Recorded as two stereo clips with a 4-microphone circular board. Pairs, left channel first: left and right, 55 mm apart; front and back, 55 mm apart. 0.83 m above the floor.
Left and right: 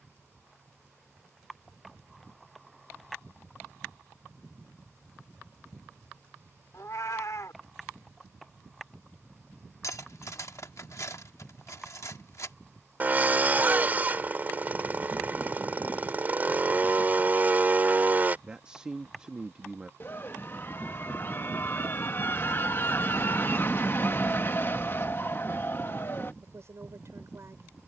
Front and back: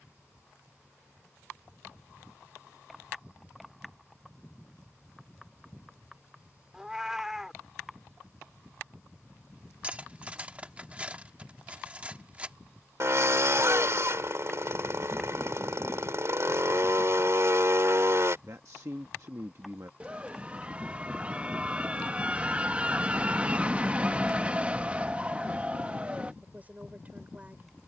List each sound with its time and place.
6.7 s a cat meowing: 100° left
9.8 s cutlery clinking: 115° left
13.0 s a drill: 145° right
18.5 s a man speaking: 160° right
20.0 s a scream: 120° left
26.4 s a woman speaking: 120° right